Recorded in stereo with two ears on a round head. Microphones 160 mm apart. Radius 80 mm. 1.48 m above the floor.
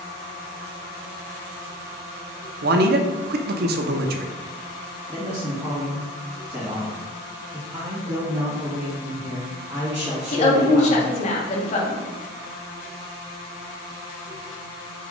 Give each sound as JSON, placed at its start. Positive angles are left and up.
{"t": 2.6, "sound": "a man speaking", "side_deg": -55, "distance_m": 0.6}
{"t": 5.1, "sound": "a man speaking", "side_deg": -10, "distance_m": 1.9}
{"t": 10.3, "sound": "a woman speaking", "side_deg": 40, "distance_m": 1.1}